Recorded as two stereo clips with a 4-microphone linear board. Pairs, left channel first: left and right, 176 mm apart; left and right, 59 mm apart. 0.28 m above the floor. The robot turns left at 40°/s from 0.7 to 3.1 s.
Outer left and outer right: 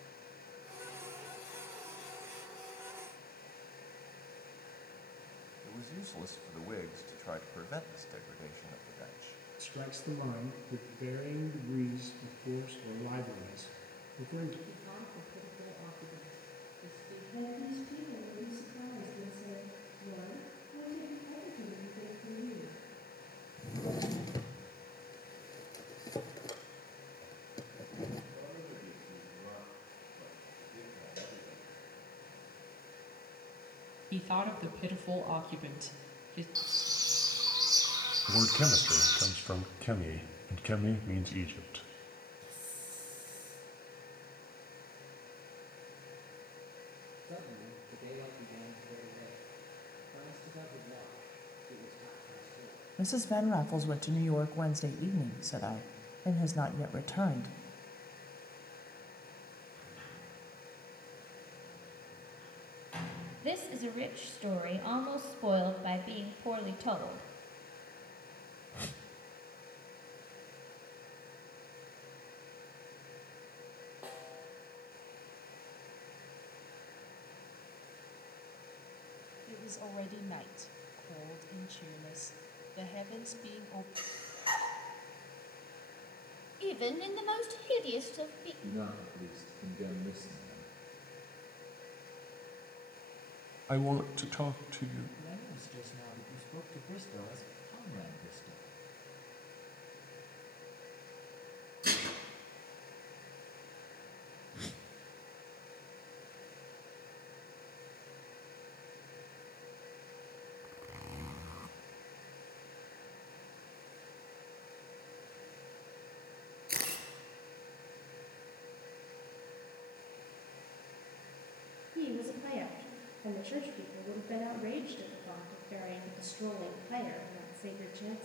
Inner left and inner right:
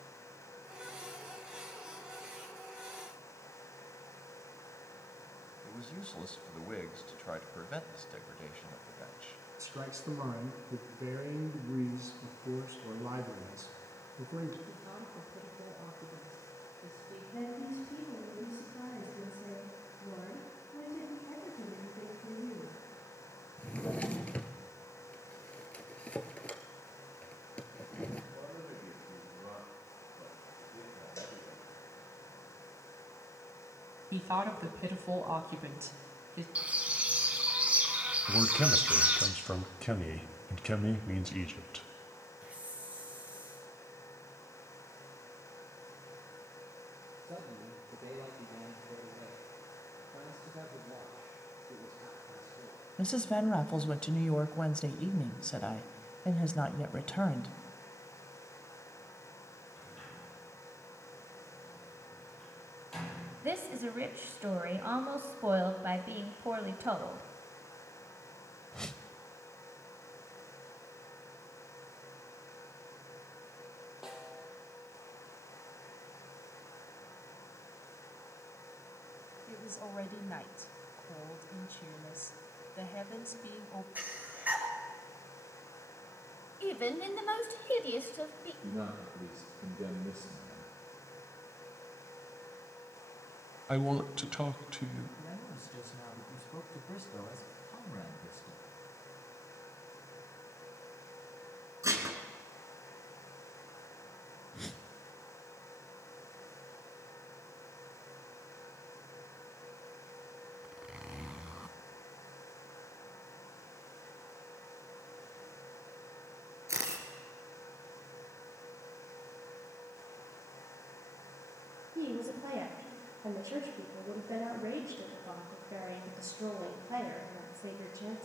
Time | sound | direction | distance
5.6 | a man speaking | 20° left (ahead or behind) | 1.2 m
9.6 | a man speaking | 65° right (ahead or behind) | 3.5 m
14.7 | a woman speaking | 65° right (ahead or behind) | 4 m
17.3 | a woman speaking | 50° left (ahead or behind) | 9.5 m
23.6 | a drawer | 20° left (ahead or behind) | 1.7 m
28.3 | a man speaking | 65° right (ahead or behind) | 9.5 m
31.2 | a cowbell | 60° left (ahead or behind) | 2.5 m
34.1 | a woman speaking | 50° right (ahead or behind) | 2 m
36.5 | a bird | 20° right (ahead or behind) | 2 m
38.3 | a man speaking | 10° left (ahead or behind) | 0.9 m
42.4 | a hiss | 25° right (ahead or behind) | 3.5 m
47.2 | a man speaking | 60° right (ahead or behind) | 5 m
53.0 | a woman speaking | 15° left (ahead or behind) | 1.1 m
59.8 | a sliding door | 10° left (ahead or behind) | 7.5 m
63.4 | a woman speaking | 45° right (ahead or behind) | 1.2 m
68.7 | a whoosh | 10° left (ahead or behind) | 1.1 m
74.0 | a snare drum | 10° right (ahead or behind) | 4.5 m
79.5 | a woman speaking | 40° left (ahead or behind) | 1.3 m
84.0 | breathing | 30° right (ahead or behind) | 4 m
86.6 | a woman speaking | 35° left (ahead or behind) | 1.3 m
88.6 | a man speaking | 65° right (ahead or behind) | 4.5 m
93.7 | a woman speaking | 15° right (ahead or behind) | 1.1 m
95.2 | a man speaking | 45° left (ahead or behind) | 2 m
101.8 | dishes clattering | 60° right (ahead or behind) | 2.5 m
104.5 | a whoosh | 5° left (ahead or behind) | 1.4 m
110.6 | a zipper | 15° right (ahead or behind) | 1.5 m
116.7 | a camera shutter | 60° right (ahead or behind) | 4 m
122.0 | a woman speaking | 65° right (ahead or behind) | 6.5 m